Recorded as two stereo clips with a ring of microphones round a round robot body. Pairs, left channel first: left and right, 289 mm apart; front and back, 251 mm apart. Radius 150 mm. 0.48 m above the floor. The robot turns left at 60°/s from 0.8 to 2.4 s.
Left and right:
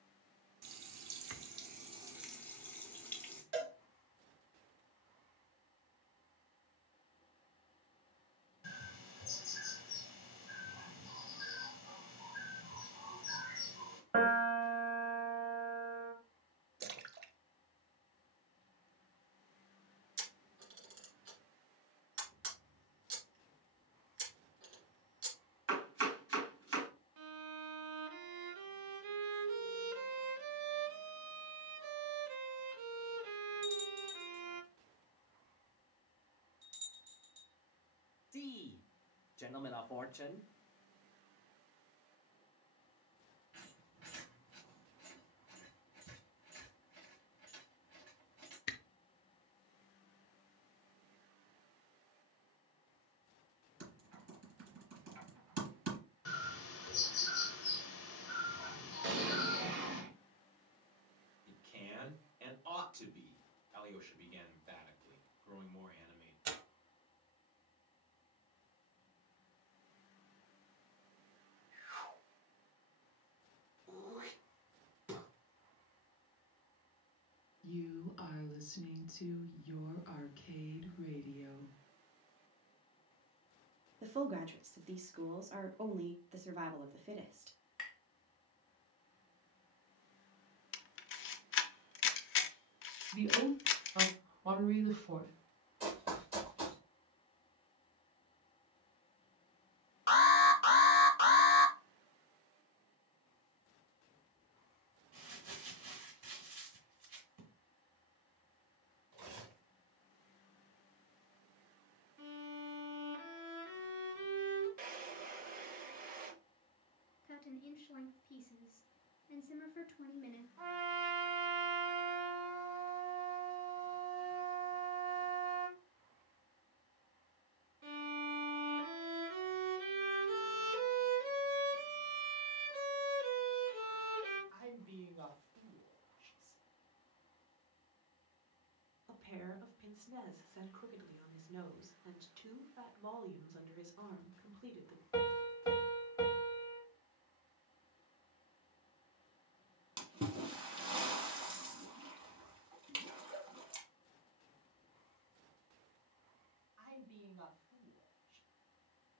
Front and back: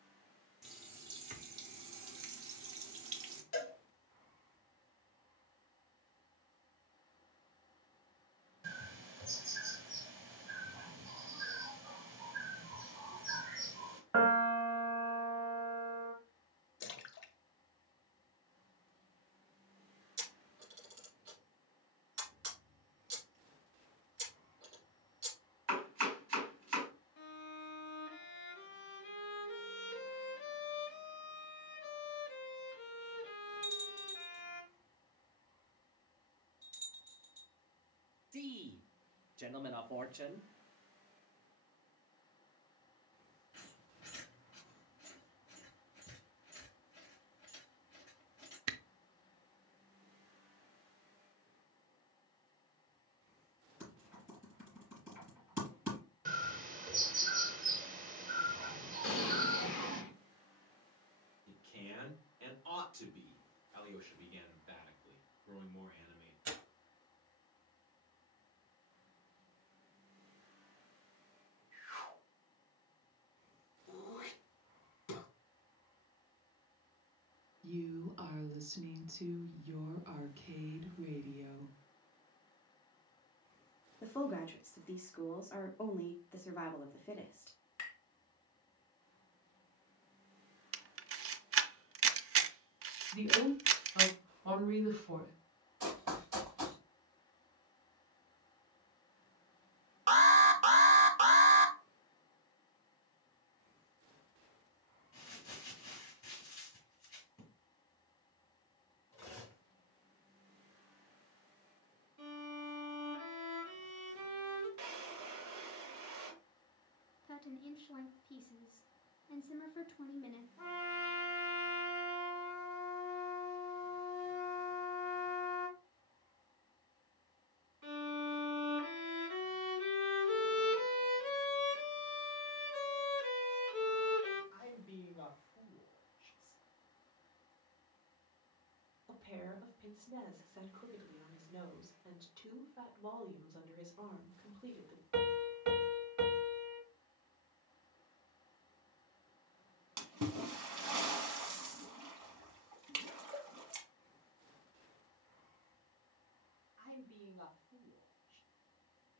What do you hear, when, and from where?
0.6 s a running tap: 90° right, 0.9 m; by 3.4 s 175° left, 0.9 m
3.5 s a cowbell: 50° right, 1.8 m
8.6 s a bird: 140° left, 1.6 m
14.1 s a piano: 155° right, 1.0 m
16.8 s a splash: 40° right, 0.5 m
20.2 s a camera shutter: 135° right, 2.0 m
25.7 s chopping: 140° right, 4 m
27.2 s a violin: 55° right, 0.7 m
33.6 s a bell: 115° right, 3.5 m
38.3 s a man speaking: 165° left, 0.9 m
43.5 s a squeak: 100° right, 3 m
48.7 s a camera shutter: 145° left, 0.6 m
53.8 s typing on a keyboard: 100° right, 4 m
56.2 s a bird: 125° left, 1.0 m
59.0 s an explosion: 40° right, 1.1 m
61.5 s a man speaking: 150° right, 2.5 m
66.5 s tearing paper: 130° right, 0.8 m
71.7 s a whoosh: 140° right, 2.5 m
73.9 s throat clearing: 5° right, 1.2 m
77.6 s a woman speaking: 120° left, 1.7 m
84.0 s a woman speaking: 70° right, 1.0 m
87.8 s tapping: straight ahead, 1.2 m
90.7 s a camera shutter: 140° left, 0.5 m
93.1 s a woman speaking: 145° right, 3.5 m
95.8 s running footsteps: 160° right, 2.5 m
100.1 s an alarm: 130° left, 0.9 m
105.1 s crumpling: 75° right, 2 m
109.1 s cutlery clinking: 80° right, 2 m
112.2 s a violin: 145° right, 2.5 m
114.8 s a drawer: 155° right, 0.8 m
117.2 s a woman speaking: 60° left, 1.1 m
120.6 s a trumpet: 95° right, 2.5 m
127.8 s a violin: 140° right, 3.5 m
134.5 s a man speaking: 65° right, 1.5 m
139.1 s a woman speaking: 110° right, 2.0 m
145.1 s a piano: 170° left, 1.3 m
150.0 s a splash: 165° right, 1.1 m
156.8 s a man speaking: 130° right, 2.5 m